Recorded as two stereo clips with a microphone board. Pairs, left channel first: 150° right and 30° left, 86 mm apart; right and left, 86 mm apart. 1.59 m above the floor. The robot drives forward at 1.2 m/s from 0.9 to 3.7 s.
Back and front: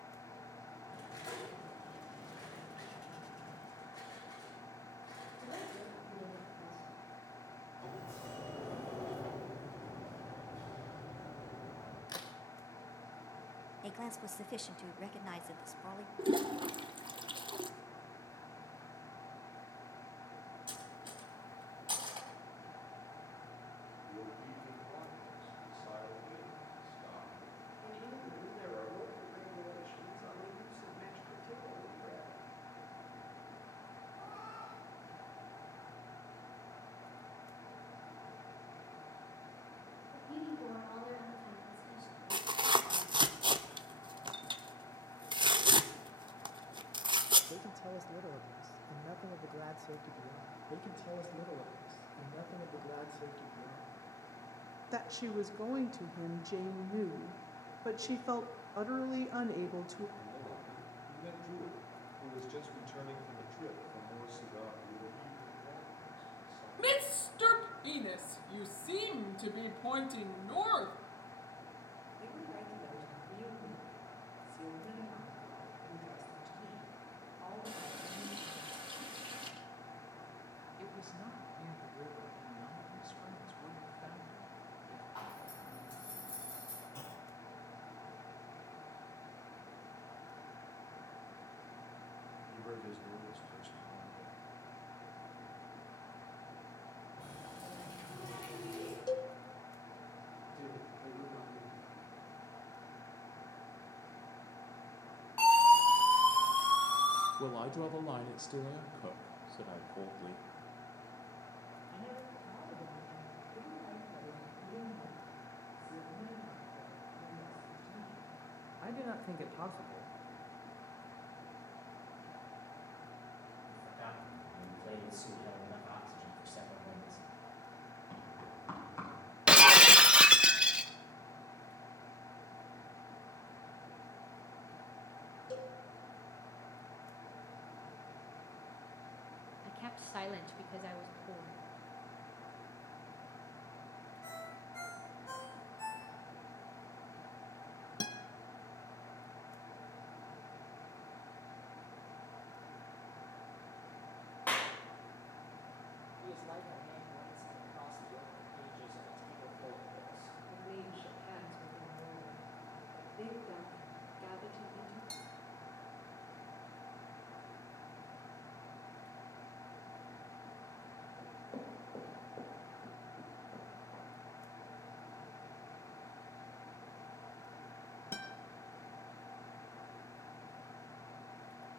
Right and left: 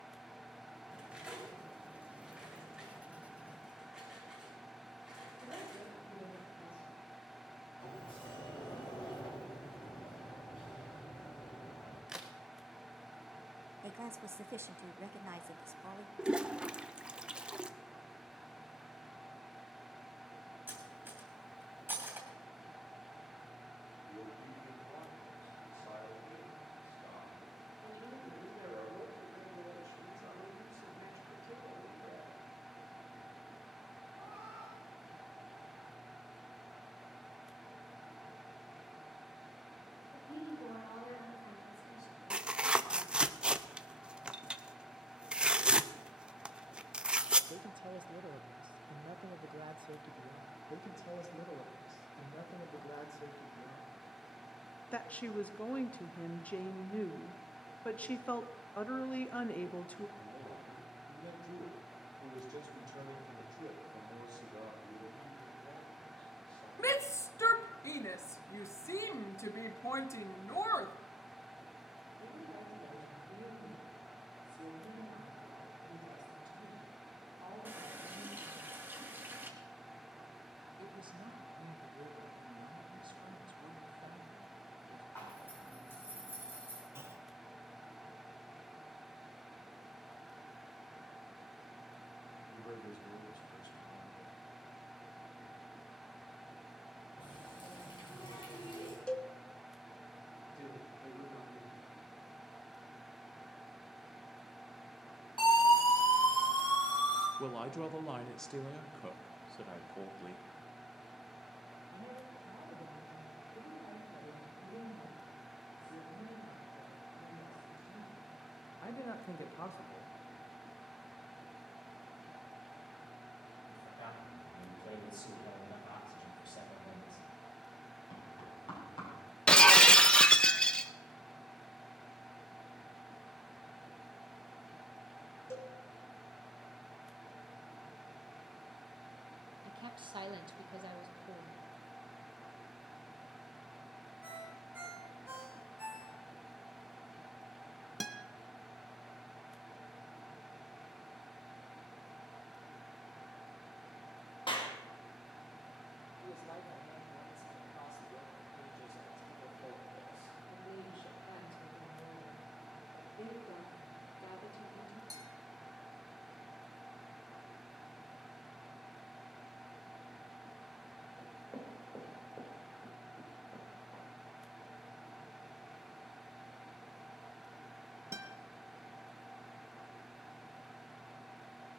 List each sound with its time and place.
0.9 s cutlery clinking: 170° left, 4.5 m; by 6.4 s 175° left, 8 m
5.4 s a woman speaking: 155° right, 8.5 m
7.8 s a sliding door: 95° right, 4 m
12.1 s a crack: 170° left, 1.3 m
13.8 s a woman speaking: 125° left, 0.6 m
16.2 s a toilet flushing: 10° left, 0.5 m
20.7 s cutlery clinking: 25° left, 2.5 m
24.1 s a man speaking: 150° right, 7 m
27.8 s a woman speaking: 140° left, 4.5 m
34.1 s a cat meowing: 165° left, 4.5 m
40.1 s a woman speaking: 135° right, 7.5 m
42.3 s tearing paper: 10° left, 0.6 m
47.5 s a man speaking: 75° left, 0.6 m
50.7 s a man speaking: 140° right, 1.9 m
54.9 s a woman speaking: 15° right, 0.9 m
60.2 s a man speaking: 130° left, 3 m
64.8 s a man speaking: 170° right, 6.5 m
66.8 s a shout: 145° right, 0.8 m
72.2 s a woman speaking: 115° left, 4.5 m
77.7 s a running tap: 20° left, 2 m
80.8 s a woman speaking: 105° left, 1.7 m
85.2 s a zipper: 155° right, 6.5 m
86.9 s a clunk: 150° left, 1.0 m
92.5 s a man speaking: 55° right, 2.5 m
97.2 s a running tap: 110° right, 4.5 m
99.1 s a cowbell: 170° right, 1.0 m
100.5 s a man speaking: 170° right, 8 m
105.4 s a siren: 80° right, 6 m; by 107.3 s 85° right, 4.5 m
107.4 s a woman speaking: 175° right, 1.2 m
111.9 s a woman speaking: 135° left, 5 m
113.5 s a woman speaking: 100° right, 7 m
118.8 s a man speaking: 35° right, 1.5 m
123.7 s a man speaking: 110° right, 6.5 m
128.1 s knocking: 95° right, 6.5 m
129.5 s breaking glass: 30° right, 0.7 m
135.5 s a cowbell: 150° right, 2 m
139.6 s a woman speaking: 100° left, 1.5 m
144.2 s a ringtone: 150° left, 5 m
148.0 s a guitar: straight behind, 0.8 m
154.5 s a clap: 80° right, 2 m
156.2 s a man speaking: 35° right, 3.5 m
160.5 s a woman speaking: 80° right, 5 m
165.1 s a bell: 130° left, 2 m
171.2 s knocking: 165° right, 4.5 m
178.1 s a guitar: 145° left, 1.0 m